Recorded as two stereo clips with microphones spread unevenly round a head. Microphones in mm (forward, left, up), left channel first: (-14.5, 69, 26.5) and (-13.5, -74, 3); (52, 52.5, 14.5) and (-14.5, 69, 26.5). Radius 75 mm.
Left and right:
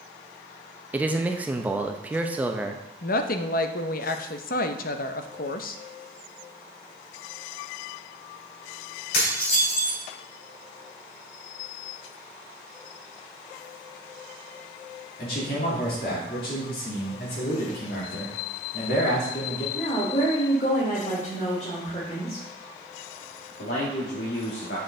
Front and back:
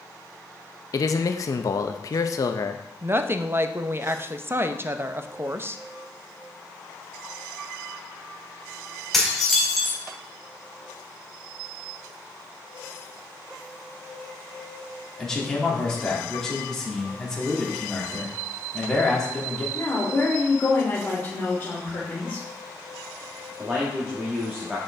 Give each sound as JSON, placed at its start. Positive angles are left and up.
{"t": 0.9, "sound": "a man speaking", "azimuth_deg": -15, "distance_m": 0.7}
{"t": 3.0, "sound": "a woman speaking", "azimuth_deg": 110, "distance_m": 0.8}
{"t": 9.1, "sound": "dishes clattering", "azimuth_deg": 75, "distance_m": 4.5}
{"t": 15.2, "sound": "a man speaking", "azimuth_deg": 65, "distance_m": 3.0}
{"t": 19.8, "sound": "a woman speaking", "azimuth_deg": 45, "distance_m": 2.5}
{"t": 23.6, "sound": "a man speaking", "azimuth_deg": 90, "distance_m": 2.0}